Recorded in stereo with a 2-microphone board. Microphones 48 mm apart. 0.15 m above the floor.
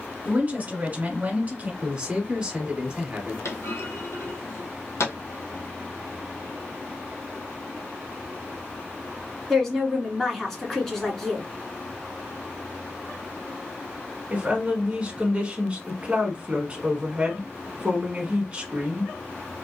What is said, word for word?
The Winchester Regiment went into camp. When the Savior ascended into heaven, there is no room in my house for creatures like you. If under these conditions a cloud floats overhead, forming a heat screen,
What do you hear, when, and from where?
0.2 s a woman speaking: 35° right (ahead or behind), 1.3 m
1.8 s a man speaking: 20° right (ahead or behind), 1.2 m
3.5 s a clunk: 70° left (ahead or behind), 1.0 m
9.5 s a woman speaking: 10° left (ahead or behind), 1.5 m
14.3 s a woman speaking: 25° right (ahead or behind), 1.2 m